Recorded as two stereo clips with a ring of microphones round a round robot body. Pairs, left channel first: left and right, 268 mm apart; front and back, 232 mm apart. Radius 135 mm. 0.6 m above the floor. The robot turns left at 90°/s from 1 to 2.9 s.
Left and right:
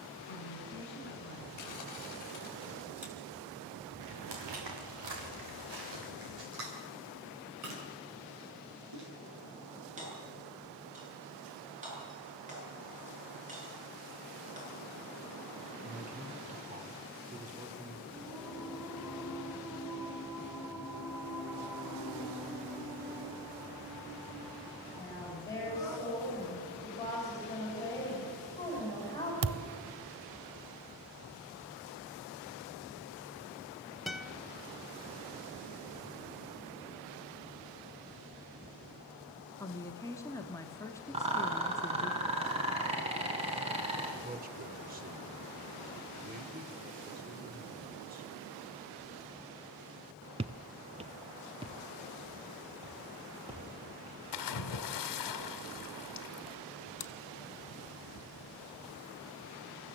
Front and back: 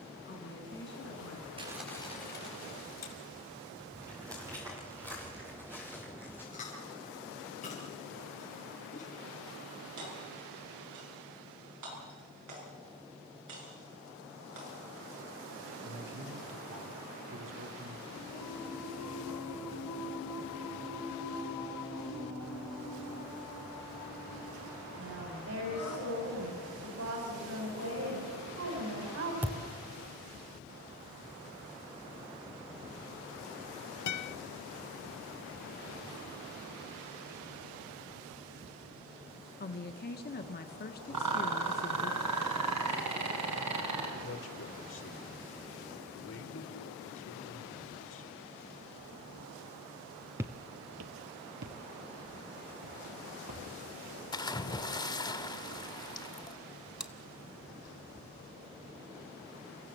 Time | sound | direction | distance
0.3 | a woman speaking | 40° left | 7 m
1.6 | crumpling | 115° left | 4.5 m
3.9 | footsteps | 105° right | 4 m
6.5 | chewing | 65° right | 6.5 m
10.0 | hammering | 155° right | 7.5 m
15.8 | a man speaking | 150° right | 2 m
18.1 | singing | 10° right | 6 m
25.0 | a woman speaking | 170° left | 5 m
29.4 | a thud | 95° right | 0.8 m
34.1 | a guitar | straight ahead | 0.7 m
39.6 | a woman speaking | 15° left | 1.2 m
41.1 | a rattle | 160° right | 3.5 m
44.2 | a man speaking | 35° right | 2.5 m
50.4 | footsteps | 115° right | 0.5 m
54.3 | a splash | 75° left | 1.2 m
57.0 | chewing | 95° left | 1.2 m